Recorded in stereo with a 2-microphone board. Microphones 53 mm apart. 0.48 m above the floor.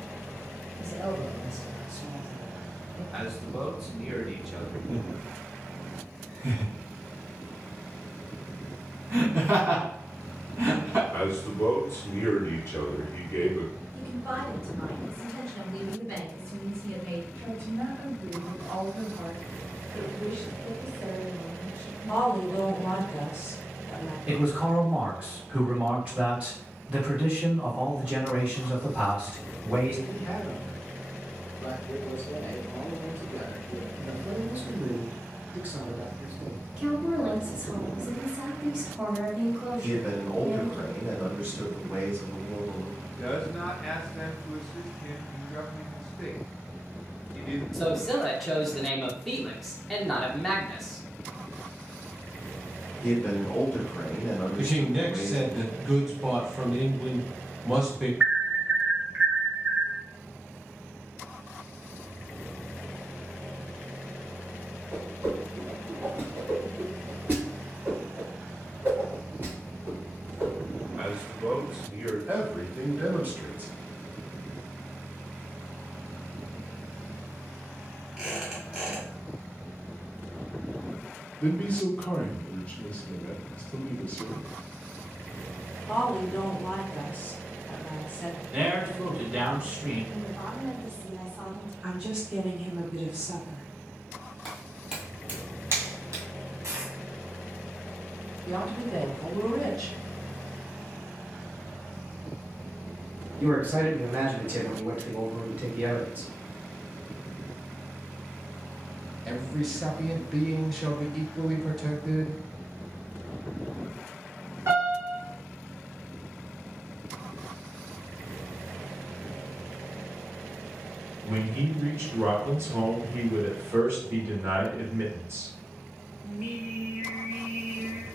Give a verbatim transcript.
His elbow is small. As the boats neared each other. As the boats neared each other, he gave a... He confided to Mike his intention of leaving the bank as soon as he had made... Georgina agreed with all her heart that we should put the ceremony. Molly won't like us. It was Karl Marx who remarked that the tradition of all the generations of the past weighs... It didn't have her, but it was when they all went together. The flame was removed, Dick saw it after his home. Count Marlanx's home was in the southeast corner of the enclosure. He had been an older crane and understood the ways of the world. Does not ask them to assist him in governing the state. He didn't. So Sylla chose the name of Felix and not of Magnus. He had been an older crane and understood King Nick said that goods bought from England must be... As the boats near everything demonstrates. Then be so kind. To leave us here. Polly don't like us, said. They're floated downstream. In the bottom of the sea, I saw him. I'm just getting him a bit of supper. You ought to be thankful we're rich. You were excited and imaginative when we went to the old room to take the evidence. Every sapient being shall be equally protected. When he reached Rockland's home, he would at first be denied admittance.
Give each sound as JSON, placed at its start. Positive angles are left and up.
{"t": 0.8, "sound": "a man speaking", "side_deg": 15, "distance_m": 1.6}
{"t": 3.1, "sound": "a man speaking", "side_deg": 0, "distance_m": 0.8}
{"t": 4.9, "sound": "laughter", "side_deg": -55, "distance_m": 1.7}
{"t": 11.1, "sound": "a man speaking", "side_deg": 45, "distance_m": 0.9}
{"t": 13.9, "sound": "a woman speaking", "side_deg": -50, "distance_m": 1.7}
{"t": 17.4, "sound": "a woman speaking", "side_deg": -50, "distance_m": 1.8}
{"t": 22.1, "sound": "a woman speaking", "side_deg": 50, "distance_m": 1.1}
{"t": 24.3, "sound": "a man speaking", "side_deg": -25, "distance_m": 1.5}
{"t": 30.1, "sound": "a man speaking", "side_deg": 45, "distance_m": 1.2}
{"t": 34.0, "sound": "a man speaking", "side_deg": -35, "distance_m": 1.0}
{"t": 36.8, "sound": "a woman speaking", "side_deg": -15, "distance_m": 1.4}
{"t": 39.8, "sound": "a man speaking", "side_deg": -25, "distance_m": 1.6}
{"t": 43.0, "sound": "a man speaking", "side_deg": 10, "distance_m": 0.7}
{"t": 47.7, "sound": "a man speaking", "side_deg": 0, "distance_m": 0.7}
{"t": 53.0, "sound": "a man speaking", "side_deg": 10, "distance_m": 0.8}
{"t": 54.6, "sound": "a man speaking", "side_deg": -10, "distance_m": 1.0}
{"t": 58.2, "sound": "an alarm", "side_deg": -25, "distance_m": 0.6}
{"t": 64.9, "sound": "a whoosh", "side_deg": -40, "distance_m": 1.1}
{"t": 71.0, "sound": "a man speaking", "side_deg": -15, "distance_m": 1.1}
{"t": 72.3, "sound": "a man speaking", "side_deg": -35, "distance_m": 0.9}
{"t": 78.2, "sound": "a squeak", "side_deg": -15, "distance_m": 1.4}
{"t": 81.4, "sound": "a man speaking", "side_deg": 25, "distance_m": 0.7}
{"t": 85.9, "sound": "a woman speaking", "side_deg": 30, "distance_m": 0.8}
{"t": 88.5, "sound": "a man speaking", "side_deg": -20, "distance_m": 1.0}
{"t": 90.1, "sound": "a woman speaking", "side_deg": -40, "distance_m": 1.1}
{"t": 91.8, "sound": "a woman speaking", "side_deg": -15, "distance_m": 1.0}
{"t": 94.5, "sound": "footsteps", "side_deg": 5, "distance_m": 0.9}
{"t": 96.6, "sound": "a dropped coin", "side_deg": -65, "distance_m": 1.3}
{"t": 98.5, "sound": "a woman speaking", "side_deg": -5, "distance_m": 1.8}
{"t": 103.4, "sound": "a man speaking", "side_deg": -35, "distance_m": 1.0}
{"t": 109.2, "sound": "a man speaking", "side_deg": 5, "distance_m": 0.7}
{"t": 114.7, "sound": "a piano", "side_deg": -55, "distance_m": 1.0}
{"t": 121.2, "sound": "a man speaking", "side_deg": -50, "distance_m": 1.0}
{"t": 126.2, "sound": "singing", "side_deg": -25, "distance_m": 0.9}